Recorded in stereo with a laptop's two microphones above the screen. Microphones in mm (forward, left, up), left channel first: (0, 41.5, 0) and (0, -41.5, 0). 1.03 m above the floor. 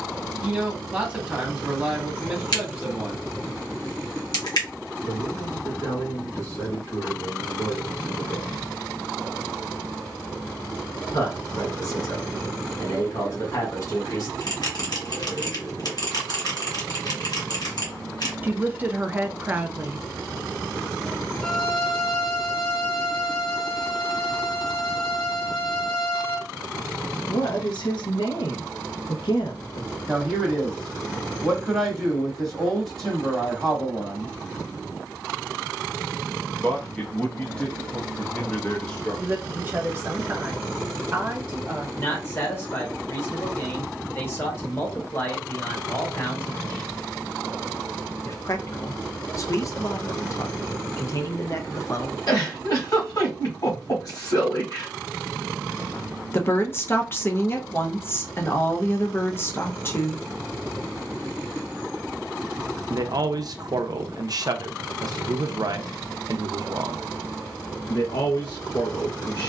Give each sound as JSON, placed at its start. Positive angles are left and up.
{"t": 0.4, "sound": "a man speaking", "side_deg": -15, "distance_m": 0.8}
{"t": 2.5, "sound": "a crack", "side_deg": 55, "distance_m": 1.0}
{"t": 5.0, "sound": "a man speaking", "side_deg": 50, "distance_m": 1.4}
{"t": 11.1, "sound": "a man speaking", "side_deg": 50, "distance_m": 1.5}
{"t": 14.4, "sound": "a bell", "side_deg": 55, "distance_m": 1.8}
{"t": 18.4, "sound": "a woman speaking", "side_deg": -20, "distance_m": 0.5}
{"t": 21.4, "sound": "a violin", "side_deg": 5, "distance_m": 0.8}
{"t": 27.3, "sound": "a woman speaking", "side_deg": 65, "distance_m": 0.9}
{"t": 30.1, "sound": "a man speaking", "side_deg": 0, "distance_m": 1.1}
{"t": 36.6, "sound": "a man speaking", "side_deg": 15, "distance_m": 0.7}
{"t": 39.2, "sound": "a woman speaking", "side_deg": -25, "distance_m": 1.2}
{"t": 42.0, "sound": "a man speaking", "side_deg": 30, "distance_m": 0.9}
{"t": 48.2, "sound": "a man speaking", "side_deg": 40, "distance_m": 0.6}
{"t": 52.3, "sound": "a giggle", "side_deg": 50, "distance_m": 1.5}
{"t": 56.3, "sound": "a woman speaking", "side_deg": 30, "distance_m": 0.6}
{"t": 62.9, "sound": "a man speaking", "side_deg": -55, "distance_m": 0.5}
{"t": 67.9, "sound": "a man speaking", "side_deg": 80, "distance_m": 0.8}